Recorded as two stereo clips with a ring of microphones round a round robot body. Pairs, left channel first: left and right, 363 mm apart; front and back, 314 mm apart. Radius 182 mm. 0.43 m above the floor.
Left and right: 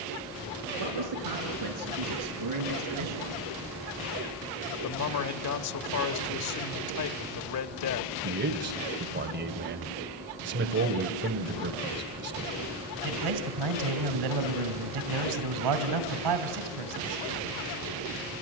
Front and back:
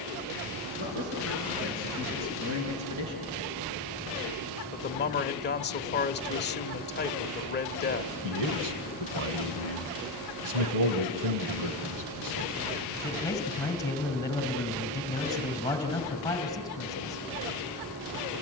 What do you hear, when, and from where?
0.8 s a man speaking: 120° right, 6 m; by 3.4 s 135° right, 5.5 m
4.7 s a man speaking: 55° left, 1.4 m
8.2 s a man speaking: 150° right, 1.7 m
13.0 s a man speaking: 80° right, 2.5 m